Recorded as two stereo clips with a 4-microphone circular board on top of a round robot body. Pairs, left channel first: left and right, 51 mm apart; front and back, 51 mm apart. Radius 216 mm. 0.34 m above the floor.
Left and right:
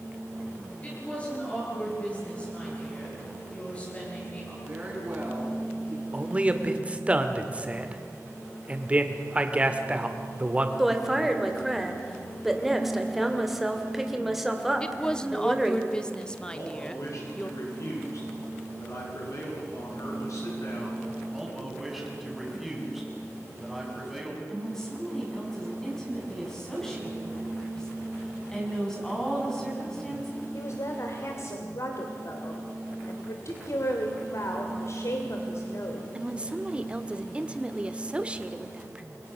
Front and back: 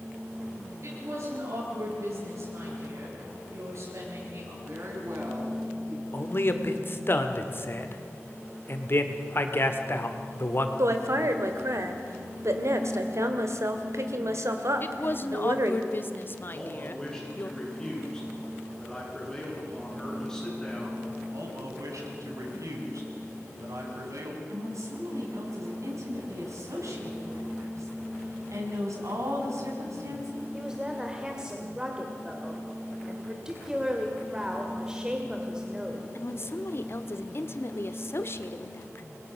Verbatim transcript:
It was an awkward business, my dear. You're spending me on very well. Only a bit stunned, it said. And then I gasped out the one. So I fired like crap, but next I found myself picking myself up. It was an awkward business, my dear. Almost wishing to refuse, but I prevailed upon her to sit down. Almost wishing to refuse, but I prevailed. When somebody else is intimately associated with a person and knows all the circumstances. He was then a handsome, rugged fellow, and particularly proud in the shape of his nose. And when somebody else is intimately associated with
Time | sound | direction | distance
0.8 | a woman speaking | 155° left | 8.5 m
4.6 | a woman speaking | 150° right | 6.5 m
6.1 | a man speaking | 30° right | 2.5 m
10.8 | a woman speaking | 175° right | 2.5 m
14.8 | a woman speaking | 20° left | 1.5 m
16.5 | a man speaking | 80° left | 8 m
21.3 | a man speaking | straight behind | 5 m
24.5 | a woman speaking | 170° left | 5.5 m
30.5 | a woman speaking | 105° left | 2.5 m
36.1 | a woman speaking | 25° right | 1.6 m